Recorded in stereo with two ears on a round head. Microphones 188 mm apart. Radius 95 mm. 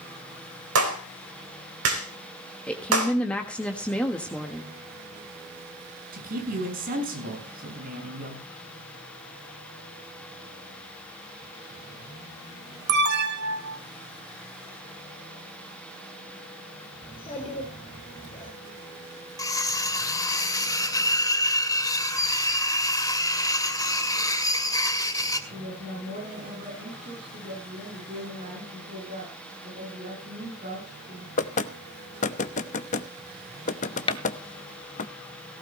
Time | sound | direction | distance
0.8 | a clap | 80° right | 4 m
2.7 | a woman speaking | 5° left (ahead or behind) | 1.4 m
6.1 | a man speaking | 45° right (ahead or behind) | 6.5 m
12.9 | an alarm | 55° right (ahead or behind) | 1.2 m
17.0 | a child speaking | 30° left (ahead or behind) | 9.5 m
19.4 | cutlery clinking | 20° left (ahead or behind) | 2 m
25.5 | a woman speaking | 40° right (ahead or behind) | 9 m
31.4 | knocking | 35° left (ahead or behind) | 0.9 m
34.1 | footsteps | 25° left (ahead or behind) | 0.8 m